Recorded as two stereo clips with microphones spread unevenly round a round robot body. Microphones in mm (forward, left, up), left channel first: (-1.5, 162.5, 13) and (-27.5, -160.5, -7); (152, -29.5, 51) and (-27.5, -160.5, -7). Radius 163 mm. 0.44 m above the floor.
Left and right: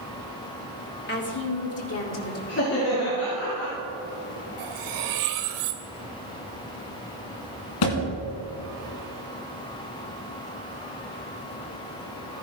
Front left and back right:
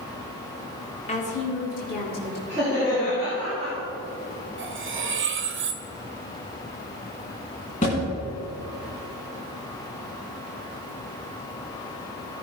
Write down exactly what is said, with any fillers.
As he moved again to the door.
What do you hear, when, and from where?
1.1 s a woman speaking: 95° left, 1.4 m; by 2.4 s 90° left, 1.8 m
2.5 s laughter: 135° left, 4.5 m
4.6 s cutlery clinking: 120° right, 0.9 m
7.8 s a thud: 105° left, 3 m